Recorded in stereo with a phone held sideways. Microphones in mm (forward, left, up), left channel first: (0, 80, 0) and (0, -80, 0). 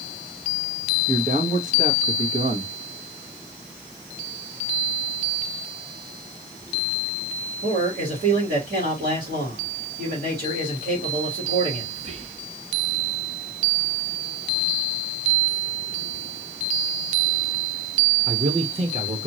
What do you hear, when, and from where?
1.1 s a man speaking: 55° right (ahead or behind), 1.2 m
7.6 s a man speaking: 60° right (ahead or behind), 1.8 m
12.0 s whispering: 40° right (ahead or behind), 1.3 m
18.3 s a man speaking: 40° right (ahead or behind), 1.0 m